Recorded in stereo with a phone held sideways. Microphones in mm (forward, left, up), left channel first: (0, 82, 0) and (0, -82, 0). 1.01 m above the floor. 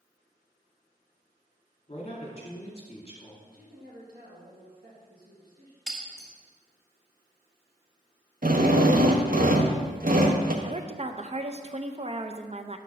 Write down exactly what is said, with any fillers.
Write out a two-minute speech for me. You can never tell what will affect his speech. I worked about the hardest twenty-four hours of my life.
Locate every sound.
1.9 s a man speaking: 40° left (ahead or behind), 1.9 m
3.4 s a woman speaking: 70° right (ahead or behind), 1.7 m
5.9 s breaking glass: centre (ahead or behind), 1.3 m
8.4 s a drill: 60° right (ahead or behind), 0.8 m
10.6 s a woman speaking: 40° right (ahead or behind), 0.6 m